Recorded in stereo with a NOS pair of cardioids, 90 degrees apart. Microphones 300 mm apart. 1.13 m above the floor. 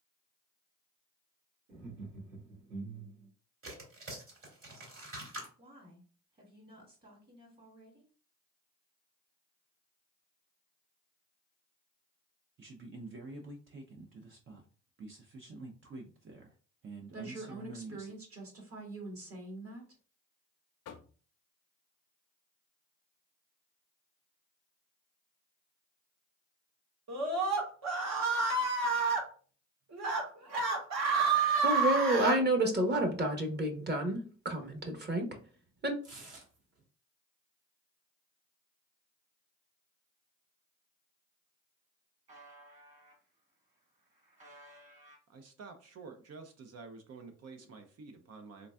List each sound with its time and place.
1.7 s laughter: 60° right, 1.9 m
3.6 s tearing paper: 45° right, 2.5 m
5.6 s a woman speaking: 35° right, 1.9 m
12.6 s a man speaking: 40° right, 0.6 m
17.1 s a woman speaking: 50° right, 1.8 m
20.9 s knocking: 60° left, 0.6 m
27.1 s a scream: 65° right, 1.8 m
31.6 s a woman speaking: 35° right, 1.2 m
36.0 s tearing paper: 55° right, 1.6 m
42.3 s a buzzer: 25° right, 1.5 m
45.3 s a man speaking: 60° right, 0.7 m